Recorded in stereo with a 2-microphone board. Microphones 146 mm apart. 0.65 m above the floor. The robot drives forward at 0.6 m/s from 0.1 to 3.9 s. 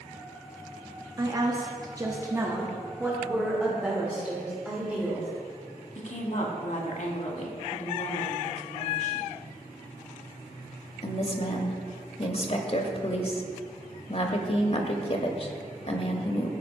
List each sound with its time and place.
1.2 s a woman speaking: 25° right (ahead or behind), 0.6 m; by 5.3 s 10° right (ahead or behind), 1.5 m
6.0 s a woman speaking: 55° left (ahead or behind), 1.3 m
11.0 s a woman speaking: 45° left (ahead or behind), 0.7 m